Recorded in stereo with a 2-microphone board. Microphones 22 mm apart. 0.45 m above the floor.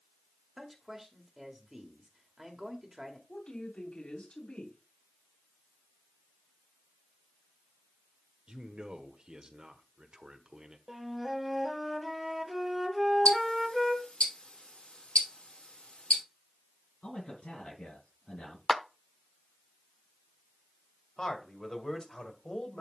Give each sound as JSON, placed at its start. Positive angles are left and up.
{"t": 0.6, "sound": "a man speaking", "side_deg": -15, "distance_m": 1.9}
{"t": 3.3, "sound": "a woman speaking", "side_deg": 65, "distance_m": 3.0}
{"t": 8.5, "sound": "a man speaking", "side_deg": -45, "distance_m": 1.2}
{"t": 10.9, "sound": "a flute", "side_deg": -10, "distance_m": 1.1}
{"t": 13.2, "sound": "ticking", "side_deg": 75, "distance_m": 3.5}
{"t": 17.0, "sound": "a man speaking", "side_deg": 80, "distance_m": 5.5}
{"t": 18.7, "sound": "a clap", "side_deg": 0, "distance_m": 0.7}
{"t": 21.2, "sound": "a man speaking", "side_deg": 40, "distance_m": 2.0}